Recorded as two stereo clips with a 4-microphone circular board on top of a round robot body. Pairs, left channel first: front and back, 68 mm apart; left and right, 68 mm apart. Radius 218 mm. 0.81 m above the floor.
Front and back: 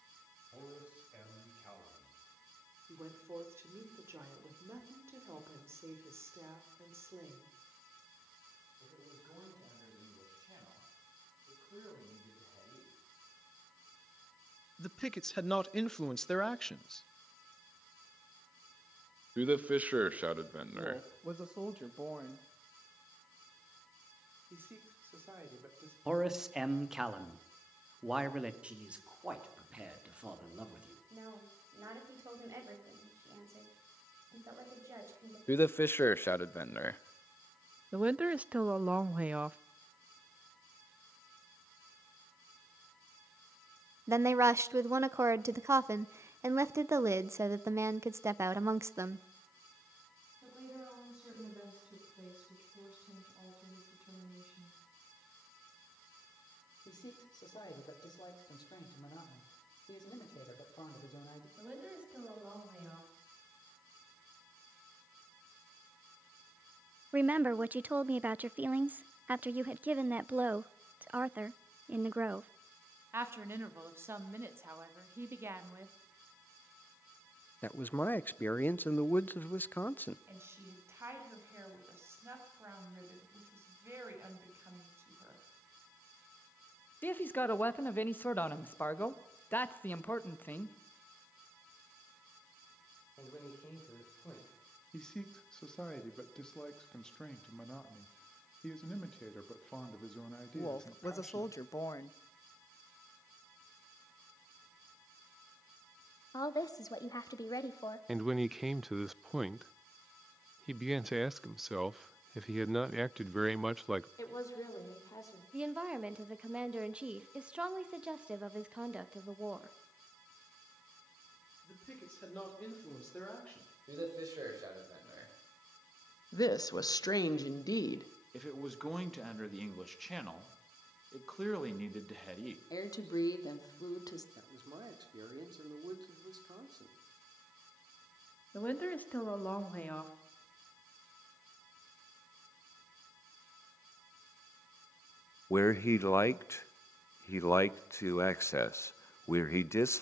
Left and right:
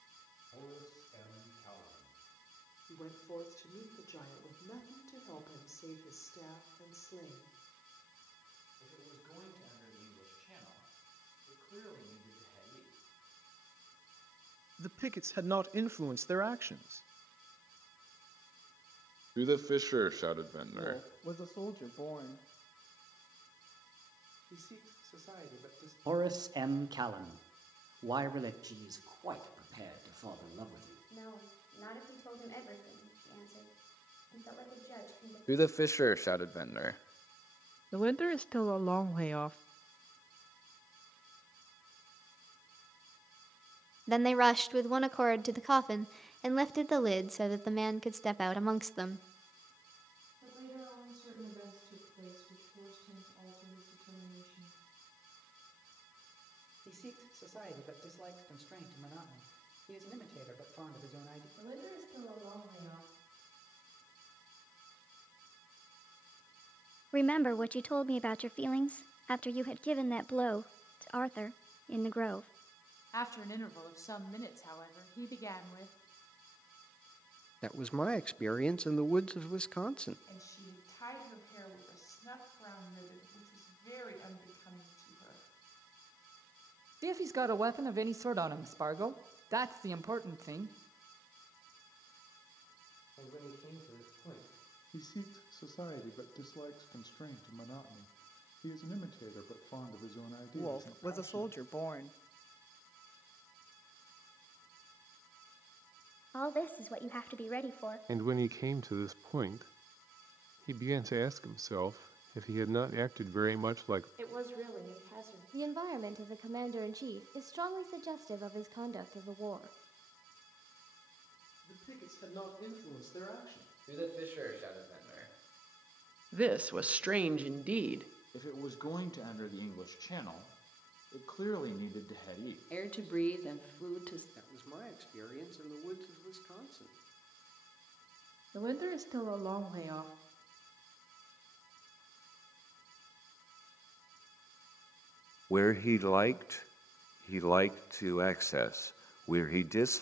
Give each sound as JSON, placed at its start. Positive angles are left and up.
{"t": 0.5, "sound": "a man speaking", "azimuth_deg": 110, "distance_m": 7.0}
{"t": 2.9, "sound": "a woman speaking", "azimuth_deg": 130, "distance_m": 4.5}
{"t": 8.8, "sound": "a man speaking", "azimuth_deg": -175, "distance_m": 8.5}
{"t": 14.8, "sound": "a man speaking", "azimuth_deg": -80, "distance_m": 0.8}
{"t": 19.4, "sound": "a man speaking", "azimuth_deg": -110, "distance_m": 1.1}
{"t": 20.7, "sound": "a woman speaking", "azimuth_deg": 105, "distance_m": 1.4}
{"t": 24.5, "sound": "a man speaking", "azimuth_deg": -125, "distance_m": 4.0}
{"t": 26.1, "sound": "a man speaking", "azimuth_deg": -95, "distance_m": 1.9}
{"t": 28.6, "sound": "a man speaking", "azimuth_deg": -105, "distance_m": 3.5}
{"t": 31.1, "sound": "a woman speaking", "azimuth_deg": 135, "distance_m": 5.5}
{"t": 35.5, "sound": "a man speaking", "azimuth_deg": 55, "distance_m": 0.7}
{"t": 37.9, "sound": "a woman speaking", "azimuth_deg": 140, "distance_m": 0.7}
{"t": 44.1, "sound": "a woman speaking", "azimuth_deg": 175, "distance_m": 1.0}
{"t": 50.4, "sound": "a woman speaking", "azimuth_deg": -125, "distance_m": 9.0}
{"t": 56.9, "sound": "a man speaking", "azimuth_deg": -5, "distance_m": 4.5}
{"t": 61.6, "sound": "a woman speaking", "azimuth_deg": -110, "distance_m": 6.5}
{"t": 67.1, "sound": "a woman speaking", "azimuth_deg": 140, "distance_m": 0.7}
{"t": 73.1, "sound": "a woman speaking", "azimuth_deg": 125, "distance_m": 2.0}
{"t": 77.6, "sound": "a man speaking", "azimuth_deg": 30, "distance_m": 0.9}
{"t": 80.3, "sound": "a woman speaking", "azimuth_deg": 125, "distance_m": 5.0}
{"t": 87.0, "sound": "a man speaking", "azimuth_deg": -60, "distance_m": 1.6}
{"t": 93.2, "sound": "a man speaking", "azimuth_deg": 65, "distance_m": 4.0}
{"t": 94.9, "sound": "a man speaking", "azimuth_deg": 80, "distance_m": 1.6}
{"t": 100.5, "sound": "a woman speaking", "azimuth_deg": 40, "distance_m": 1.0}
{"t": 106.3, "sound": "a woman speaking", "azimuth_deg": 25, "distance_m": 1.7}
{"t": 108.1, "sound": "a man speaking", "azimuth_deg": -95, "distance_m": 0.5}
{"t": 114.2, "sound": "a woman speaking", "azimuth_deg": -35, "distance_m": 4.5}
{"t": 115.5, "sound": "a woman speaking", "azimuth_deg": -105, "distance_m": 1.6}
{"t": 121.6, "sound": "a man speaking", "azimuth_deg": 75, "distance_m": 4.0}
{"t": 123.9, "sound": "a man speaking", "azimuth_deg": -150, "distance_m": 6.0}
{"t": 126.3, "sound": "a woman speaking", "azimuth_deg": -20, "distance_m": 1.4}
{"t": 128.3, "sound": "a man speaking", "azimuth_deg": 90, "distance_m": 1.8}
{"t": 132.7, "sound": "a woman speaking", "azimuth_deg": 20, "distance_m": 3.0}
{"t": 134.3, "sound": "a man speaking", "azimuth_deg": 180, "distance_m": 3.0}
{"t": 138.5, "sound": "a woman speaking", "azimuth_deg": -65, "distance_m": 2.5}
{"t": 145.5, "sound": "a man speaking", "azimuth_deg": 45, "distance_m": 0.7}